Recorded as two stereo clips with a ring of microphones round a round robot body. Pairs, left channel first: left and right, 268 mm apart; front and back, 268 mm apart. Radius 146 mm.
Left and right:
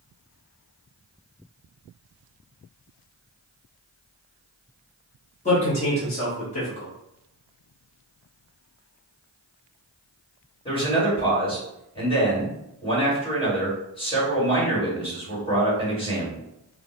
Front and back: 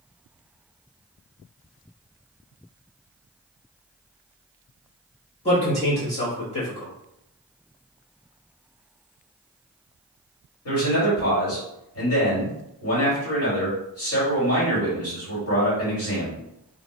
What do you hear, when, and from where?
5.5 s a man speaking: 45° left, 1.1 m
10.7 s a man speaking: 20° left, 2.0 m